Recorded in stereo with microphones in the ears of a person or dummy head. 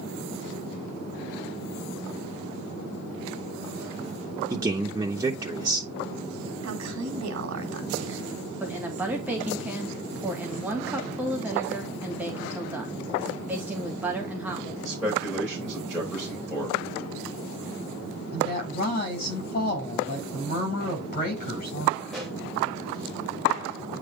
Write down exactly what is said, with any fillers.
He gained many victories. How kind they all are, Thunder. Put in a buttered baking pan, pour in one cup full of vinegar, and bake until done, basting with butter and hot water. Speculations of Jefferson Thorpe. And that rise and fall, like the murmur of breakers.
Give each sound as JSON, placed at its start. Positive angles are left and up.
{"t": 4.5, "sound": "a man speaking", "side_deg": -10, "distance_m": 1.0}
{"t": 6.6, "sound": "a woman speaking", "side_deg": -75, "distance_m": 2.5}
{"t": 8.6, "sound": "a woman speaking", "side_deg": -10, "distance_m": 1.6}
{"t": 14.8, "sound": "a man speaking", "side_deg": 0, "distance_m": 4.5}
{"t": 18.3, "sound": "a woman speaking", "side_deg": 45, "distance_m": 7.5}
{"t": 22.1, "sound": "a pop", "side_deg": 0, "distance_m": 3.0}